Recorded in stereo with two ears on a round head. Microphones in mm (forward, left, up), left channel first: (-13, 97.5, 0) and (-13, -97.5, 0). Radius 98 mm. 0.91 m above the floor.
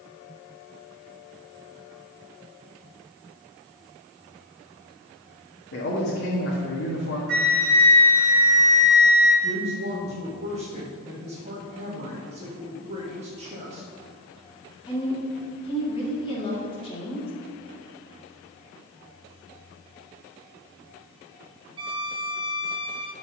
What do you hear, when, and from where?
5.7 s a man speaking: 50° left (ahead or behind), 1.6 m
7.3 s a flute: 50° right (ahead or behind), 2 m
9.4 s a woman speaking: 30° right (ahead or behind), 1.7 m
14.9 s a woman speaking: 25° left (ahead or behind), 1.9 m
21.8 s a violin: 20° right (ahead or behind), 0.6 m